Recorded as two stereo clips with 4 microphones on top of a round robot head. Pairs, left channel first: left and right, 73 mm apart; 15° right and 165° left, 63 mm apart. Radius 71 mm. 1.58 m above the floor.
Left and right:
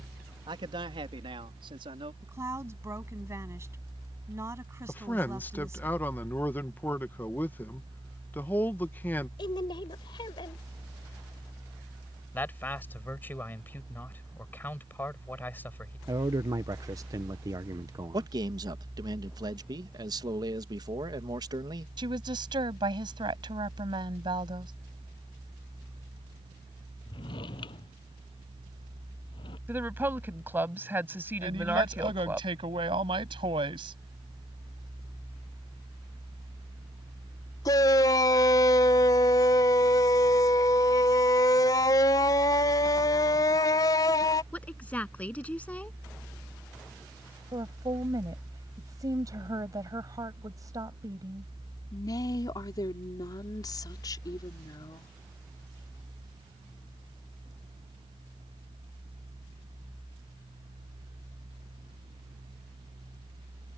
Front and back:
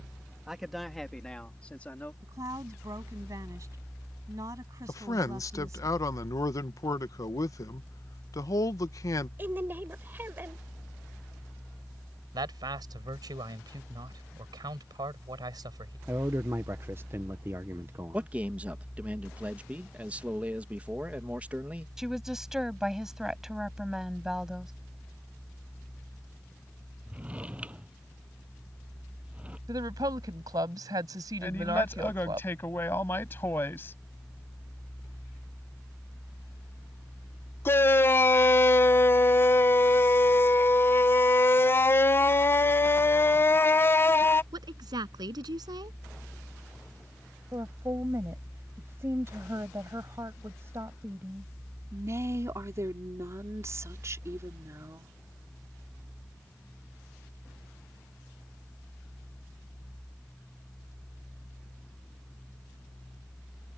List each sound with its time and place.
0.5 s a man speaking: 110° right; by 2.1 s 85° right
2.2 s a woman speaking: 145° right
4.9 s a man speaking: 20° left
9.4 s a woman speaking: 110° left
12.3 s a man speaking: 155° left
16.1 s a man speaking: 130° right
18.1 s a man speaking: 120° right
22.0 s a woman speaking: 110° right
27.1 s a drawer: 100° left
29.7 s a woman speaking: 155° right
31.4 s a man speaking: 75° right
37.6 s a shout: 40° left
44.5 s a woman speaking: 160° left
47.5 s a woman speaking: 135° right
51.9 s a woman speaking: 125° left